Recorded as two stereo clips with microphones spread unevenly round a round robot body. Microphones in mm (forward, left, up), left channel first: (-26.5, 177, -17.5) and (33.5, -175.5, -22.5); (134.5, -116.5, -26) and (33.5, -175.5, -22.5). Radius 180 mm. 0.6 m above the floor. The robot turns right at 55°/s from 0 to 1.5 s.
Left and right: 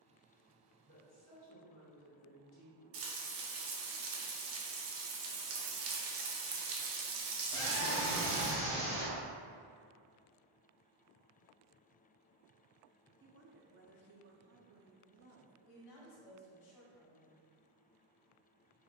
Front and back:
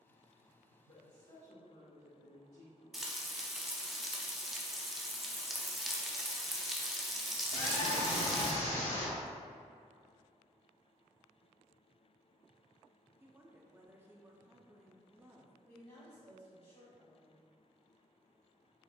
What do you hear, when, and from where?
0.9 s a woman speaking: 35° left, 1.9 m; by 2.8 s 70° left, 1.9 m
2.9 s frying: 60° right, 0.7 m
7.5 s a scream: 45° left, 0.8 m
13.2 s a woman speaking: 90° right, 0.6 m
15.6 s a woman speaking: 75° left, 1.9 m